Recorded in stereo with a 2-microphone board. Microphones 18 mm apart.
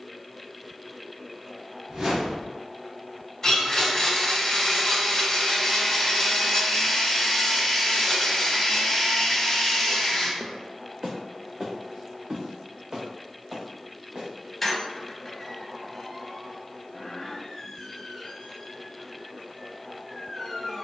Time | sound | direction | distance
1.9 | a whoosh | 70° right (ahead or behind) | 1.9 m
3.4 | a blender | 30° left (ahead or behind) | 1.9 m
10.4 | footsteps | 15° right (ahead or behind) | 0.8 m
14.6 | a squeak | 10° left (ahead or behind) | 0.8 m